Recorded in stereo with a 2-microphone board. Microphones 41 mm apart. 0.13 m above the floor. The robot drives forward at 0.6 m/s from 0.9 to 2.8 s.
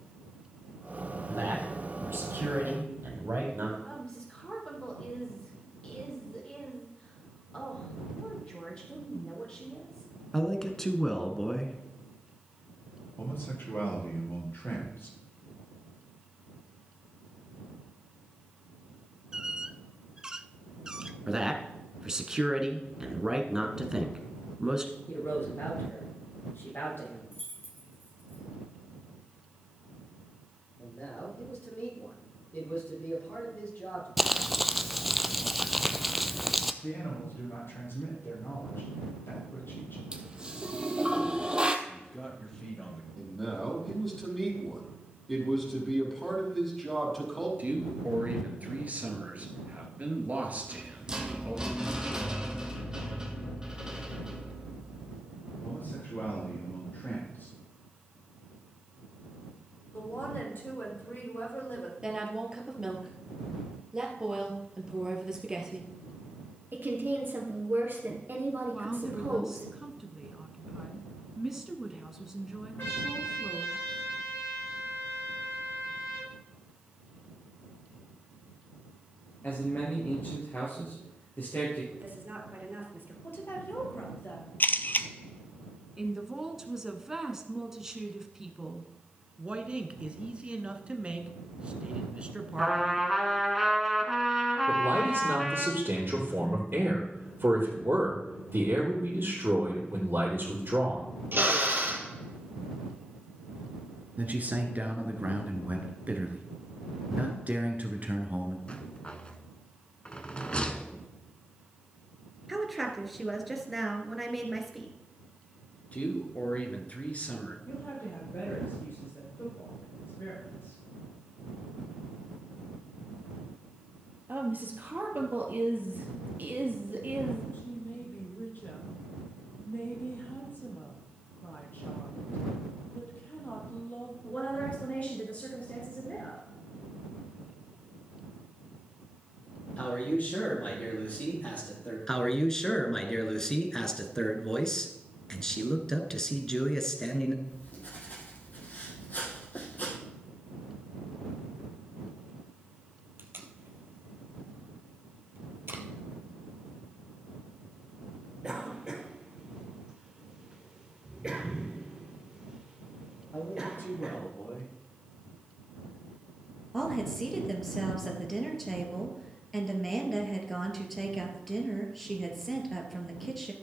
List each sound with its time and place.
1.3 s a man speaking: 70° right (ahead or behind), 3.5 m; by 3.7 s 75° right (ahead or behind), 3.5 m
3.8 s a woman speaking: 30° left (ahead or behind), 4.5 m
10.3 s a man speaking: 10° left (ahead or behind), 1.1 m
13.2 s a man speaking: 65° left (ahead or behind), 4 m
19.3 s a squeak: 20° right (ahead or behind), 0.5 m
21.3 s a man speaking: 15° right (ahead or behind), 1.1 m
25.1 s a man speaking: 60° left (ahead or behind), 5.5 m
27.3 s keys jangling: 65° left (ahead or behind), 5.5 m
30.8 s a man speaking: 50° left (ahead or behind), 5.5 m
34.2 s crumpling: 5° right (ahead or behind), 0.6 m
36.8 s a man speaking: 75° left (ahead or behind), 4.5 m
40.1 s a toilet flushing: 20° right (ahead or behind), 1.1 m
41.9 s a man speaking: 20° left (ahead or behind), 3.5 m
43.2 s a man speaking: 5° left (ahead or behind), 5 m
47.6 s a man speaking: 40° right (ahead or behind), 2.5 m
50.5 s a rattle: 20° right (ahead or behind), 1.5 m
55.6 s a man speaking: 60° left (ahead or behind), 5 m
59.9 s a woman speaking: 60° left (ahead or behind), 5 m
62.0 s a woman speaking: 15° right (ahead or behind), 2.5 m
66.7 s a woman speaking: 60° right (ahead or behind), 2.5 m
68.7 s a woman speaking: 10° right (ahead or behind), 1.1 m
72.8 s a trumpet: 80° left, 6 m
79.4 s a man speaking: 55° left (ahead or behind), 3 m
81.9 s a woman speaking: 55° right (ahead or behind), 3 m
83.2 s a woman speaking: 65° left (ahead or behind), 3 m
84.6 s a camera shutter: 50° left (ahead or behind), 0.7 m
86.0 s a woman speaking: 10° right (ahead or behind), 1.3 m
89.4 s a man speaking: 30° right (ahead or behind), 1.2 m
92.6 s a trumpet: centre (ahead or behind), 1.7 m
94.7 s a man speaking: 65° right (ahead or behind), 3.5 m
101.3 s a drill: 60° right (ahead or behind), 3 m
104.2 s a man speaking: 45° right (ahead or behind), 1.6 m
108.7 s a rattle: 25° left (ahead or behind), 1.0 m
112.5 s a woman speaking: centre (ahead or behind), 1.9 m
115.9 s a man speaking: 35° left (ahead or behind), 2 m
117.7 s a woman speaking: 70° left (ahead or behind), 4.5 m
124.3 s a woman speaking: 55° right (ahead or behind), 2.5 m
127.5 s a woman speaking: 55° left (ahead or behind), 4 m
134.2 s a woman speaking: 35° left (ahead or behind), 2.0 m
139.8 s a man speaking: 40° left (ahead or behind), 4.5 m
142.1 s a man speaking: 15° left (ahead or behind), 1.4 m
147.4 s writing: 50° left (ahead or behind), 4 m
153.2 s tape being pulled: 65° right (ahead or behind), 1.5 m
158.4 s a cough: 15° right (ahead or behind), 3.5 m
163.3 s a man speaking: 65° left (ahead or behind), 5 m
166.7 s a woman speaking: centre (ahead or behind), 2.5 m